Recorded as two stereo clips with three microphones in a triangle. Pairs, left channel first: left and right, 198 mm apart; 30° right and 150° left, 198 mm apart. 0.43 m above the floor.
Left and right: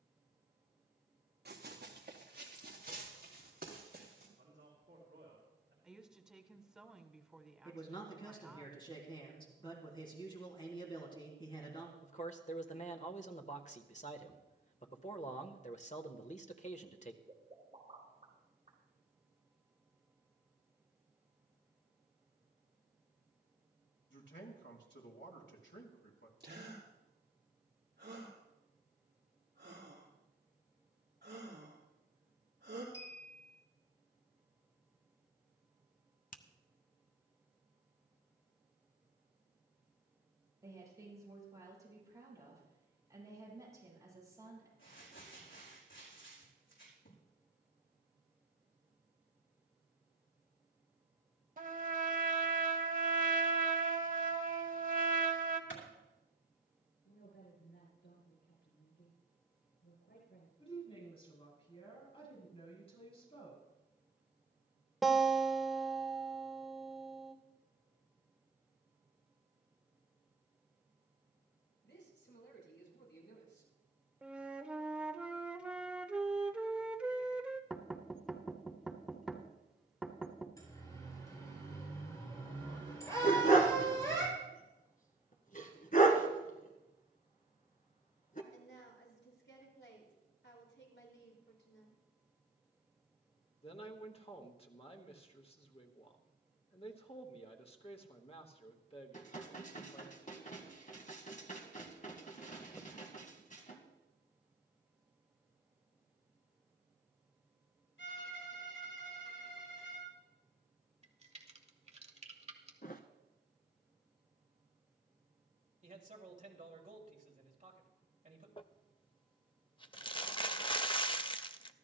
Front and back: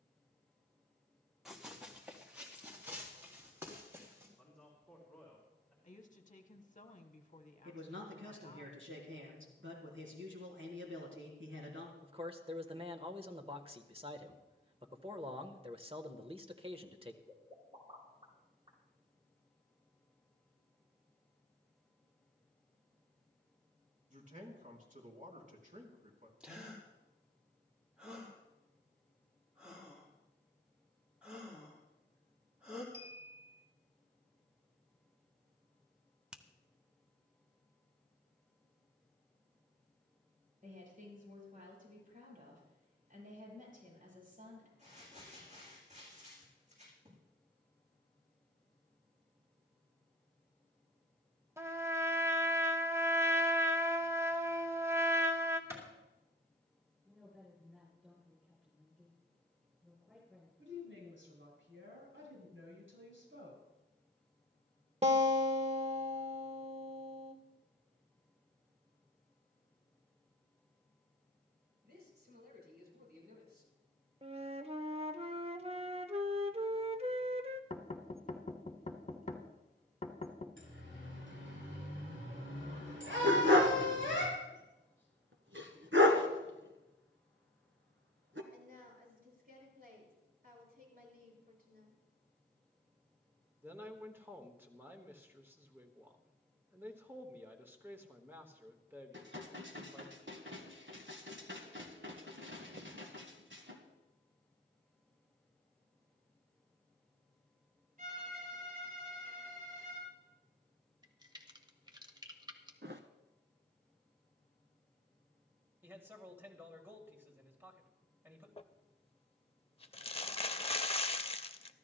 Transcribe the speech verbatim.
I used to take him sewing before the It was not the custom here to shake hands, but with his usual amiability, he had adopted. Of course, there was the man always on the box seat beside him, but before long, there was seldom the least occasion to take... Your tank comes to the water to drink, reflects. They had things worthwhile to be proud of, and they had met him as a son. You know better than that, don't you, Captain Lincoln? We're quite friendly. Good evening, Mister LaPierre. I didn't know you till you spoke. This similarity is worthy of notice. And now, as it is scattered plate, I will take my leave for tonight. Then I went home to my mistress's wigwam, and they told me I disgraced my master with begging. He had several ten dollar gold pieces in his pocket, and he put...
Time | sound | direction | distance
1.4 | running footsteps | 120° right | 1.8 m
4.4 | a man speaking | 115° right | 3.5 m
5.8 | a woman speaking | 5° right | 1.2 m
7.7 | a man speaking | 155° left | 3.5 m
12.0 | a man speaking | 110° left | 1.2 m
17.3 | a pop | 145° right | 4.5 m
24.1 | a man speaking | 105° left | 3.5 m
26.4 | a gasp | 125° right | 3.5 m
32.9 | a clink | 75° left | 2.5 m
36.3 | a finger snap | 65° left | 0.9 m
40.6 | a woman speaking | 165° right | 9 m
44.8 | crumpling | 100° left | 8.5 m
51.6 | a trumpet | 135° right | 1.0 m
55.7 | a clap | 75° left | 4 m
57.0 | a woman speaking | 65° left | 6.5 m
60.6 | a woman speaking | 150° left | 9 m
65.0 | a guitar | straight behind | 1.2 m
71.8 | a man speaking | 115° left | 9.5 m
74.2 | a flute | 170° right | 0.8 m
77.7 | knocking | straight ahead | 1.4 m
80.6 | a siren | 160° left | 6 m
83.2 | a dog barking | 135° left | 1.8 m
88.5 | a woman speaking | 110° left | 6 m
93.6 | a man speaking | 85° left | 1.3 m
99.1 | dishes clattering | 135° left | 2 m
102.8 | writing | 165° left | 1.1 m
108.0 | a violin | 105° left | 8.5 m
111.0 | a crack | 145° right | 1.1 m
112.8 | a thud | 130° left | 0.9 m
115.8 | a man speaking | 135° right | 2.5 m
118.6 | crumpling | 25° left | 0.6 m